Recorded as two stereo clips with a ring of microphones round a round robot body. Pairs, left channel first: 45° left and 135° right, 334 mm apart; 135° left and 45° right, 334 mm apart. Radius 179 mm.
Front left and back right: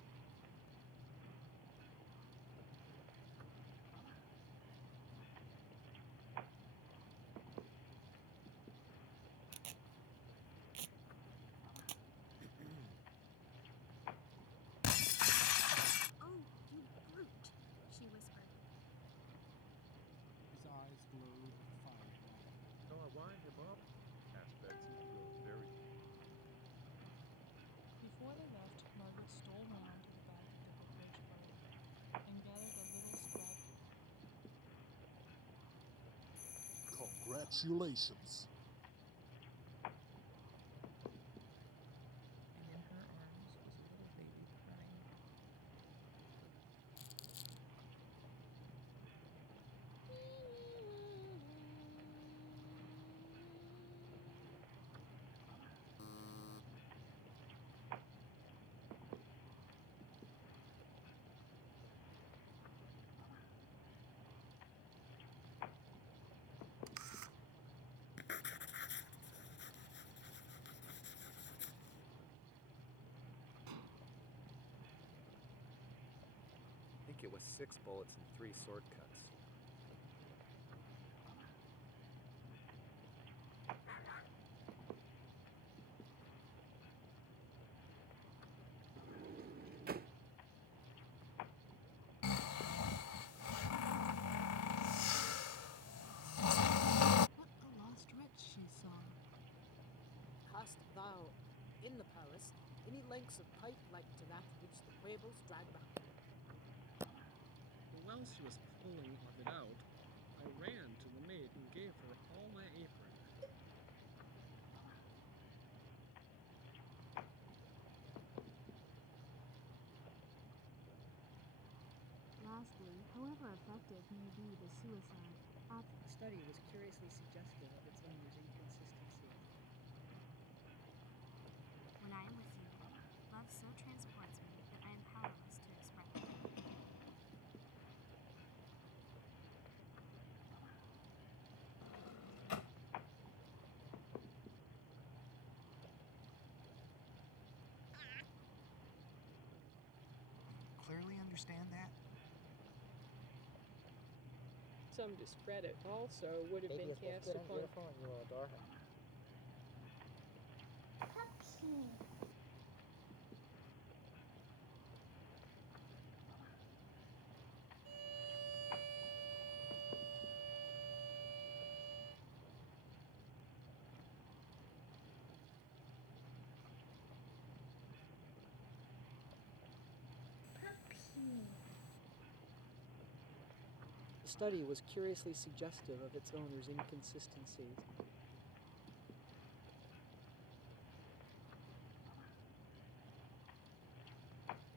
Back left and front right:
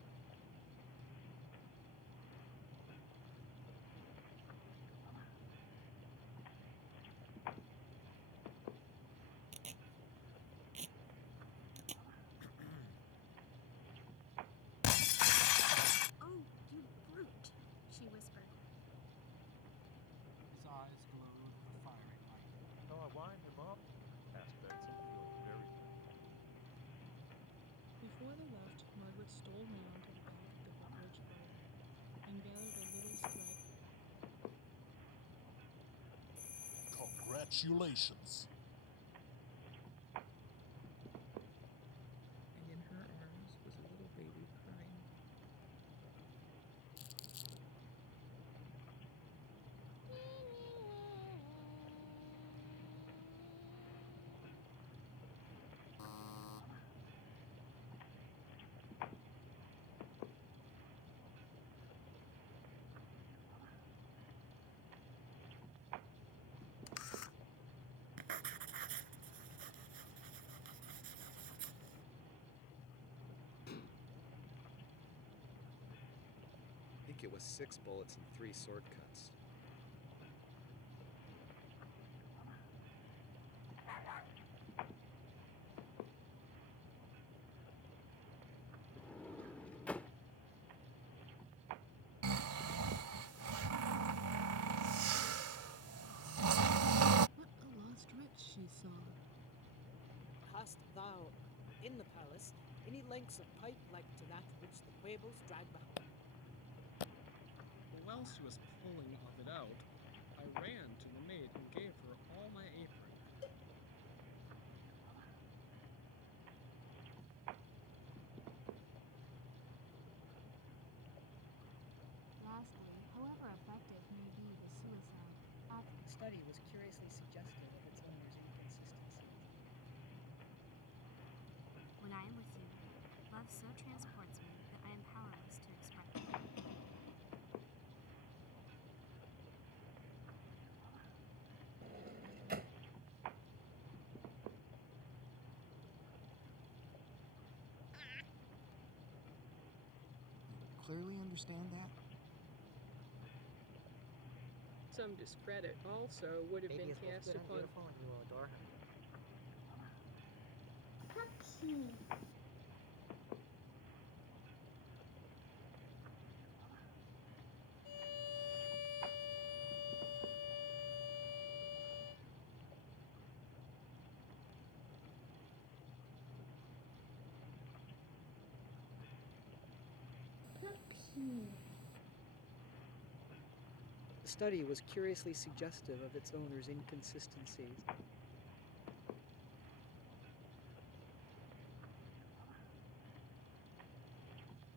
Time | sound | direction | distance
9.5 | tearing paper | 115° right | ?
12.4 | throat clearing | 155° left | ?
14.8 | breaking glass | 95° left | ?
16.2 | a woman speaking | 90° left | ?
20.5 | a man speaking | 25° right | ?
22.9 | a man speaking | 165° left | ?
24.7 | a guitar | 110° left | ?
28.0 | a woman speaking | 15° left | ?
32.5 | a doorbell | 85° left | ?
36.9 | a man speaking | 145° left | ?
42.5 | a woman speaking | 165° right | ?
47.0 | crumpling | 85° left | ?
50.1 | singing | 110° left | ?
56.0 | a buzzer | 105° left | ?
66.9 | a camera shutter | 175° right | ?
68.2 | writing | 15° right | ?
73.7 | dishes clattering | 160° right | ?
77.1 | a man speaking | 125° left | ?
83.8 | a dog barking | 105° left | ?
89.0 | a sliding door | 145° right | ?
92.2 | snoring | straight ahead | ?
97.4 | a woman speaking | 10° left | ?
100.5 | a man speaking | 100° left | ?
106.0 | a clap | 140° left | ?
107.9 | a man speaking | 170° left | ?
113.4 | a cowbell | 145° left | ?
122.4 | a woman speaking | 55° right | ?
126.0 | a man speaking | 160° left | ?
132.0 | a woman speaking | 90° left | ?
136.1 | a cough | 90° left | ?
141.8 | a sliding door | 15° left | ?
147.9 | laughter | 135° right | ?
150.5 | a man speaking | 30° left | ?
154.9 | a woman speaking | 75° right | ?
156.7 | a man speaking | 30° right | ?
161.0 | a child speaking | 165° right | ?
167.8 | a violin | 175° left | ?
180.4 | a child speaking | 30° left | ?
184.2 | a man speaking | 165° left | ?